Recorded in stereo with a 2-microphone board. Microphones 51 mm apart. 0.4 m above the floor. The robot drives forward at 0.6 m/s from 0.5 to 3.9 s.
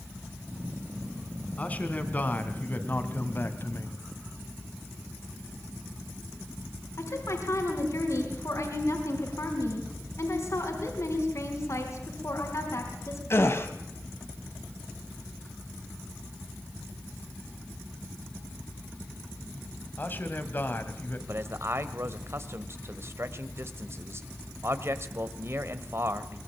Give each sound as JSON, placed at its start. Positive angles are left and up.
{"t": 1.6, "sound": "a man speaking", "side_deg": 30, "distance_m": 3.0}
{"t": 7.0, "sound": "a woman speaking", "side_deg": 65, "distance_m": 4.0}
{"t": 13.3, "sound": "a gasp", "side_deg": 55, "distance_m": 2.0}
{"t": 20.0, "sound": "a man speaking", "side_deg": 40, "distance_m": 2.5}
{"t": 21.3, "sound": "a man speaking", "side_deg": -55, "distance_m": 1.6}